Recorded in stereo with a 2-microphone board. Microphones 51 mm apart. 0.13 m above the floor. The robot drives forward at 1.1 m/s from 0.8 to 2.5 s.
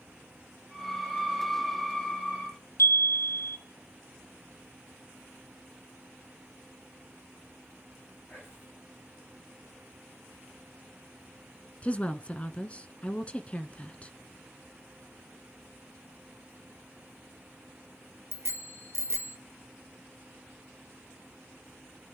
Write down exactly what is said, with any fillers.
"'Tis well," said Athos. "I will take care of that."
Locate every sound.
2.8 s a chime: 70° left (ahead or behind), 1.4 m
8.3 s whispering: 45° left (ahead or behind), 9 m
11.8 s a woman speaking: 25° left (ahead or behind), 1.2 m
18.3 s a bicycle bell: 70° right (ahead or behind), 2 m